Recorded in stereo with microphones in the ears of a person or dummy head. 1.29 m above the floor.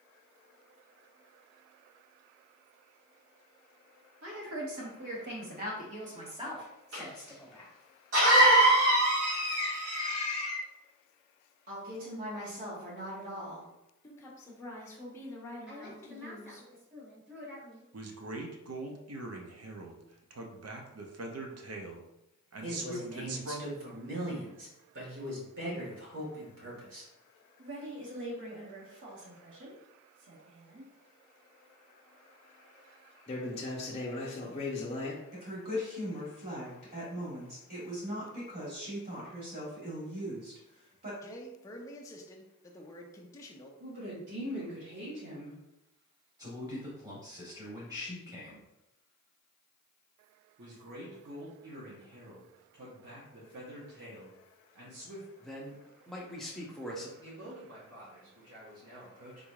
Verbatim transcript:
I have heard some queer things about the eels myself, said Stickleback. I'll get them by myself, or not at all. Two cups of rice will be the right amount. I lifted the mouse out with a spoon and threw it at me. Was great gold earring Harold tugged back the feathered tail, and his was a name that stood for millions, but he was beggared of hope and purpose. Reddy is laboring under a false impression, said Anne. There have been times today when I felt brave as a lion. If her good humor flagged at moments, it was not because she thought herself ill-used, but Jay firmly insisted that the word conditional... Oh, but a demon could hate him. So did the plump sister when she came. Was great gold earring Harold tugged back the feathered tail, and swift... Then might we speak for us? The abode of my fathers, which I was now approaching,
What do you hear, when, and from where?
4.2 s a woman speaking: 75° right (ahead or behind), 1.4 m; by 7.7 s 5° left (ahead or behind), 1.5 m
6.9 s a cough: 70° right (ahead or behind), 1.8 m
11.7 s a woman speaking: 50° right (ahead or behind), 1.6 m
14.0 s a woman speaking: 15° left (ahead or behind), 1.1 m
15.7 s a woman speaking: 10° right (ahead or behind), 1.3 m
17.9 s a man speaking: 80° right, 0.7 m
22.6 s a man speaking: 65° right (ahead or behind), 1.5 m
27.6 s a woman speaking: 60° right (ahead or behind), 1.4 m
33.3 s a man speaking: 30° left (ahead or behind), 0.6 m
35.3 s a woman speaking: 45° right (ahead or behind), 1.6 m
41.2 s a man speaking: 20° left (ahead or behind), 0.6 m
43.8 s a woman speaking: 85° right, 1.4 m
46.4 s a man speaking: 15° right (ahead or behind), 1.4 m
50.6 s a man speaking: 60° right (ahead or behind), 1.0 m
55.4 s a man speaking: centre (ahead or behind), 0.6 m
57.2 s a man speaking: 70° right (ahead or behind), 1.7 m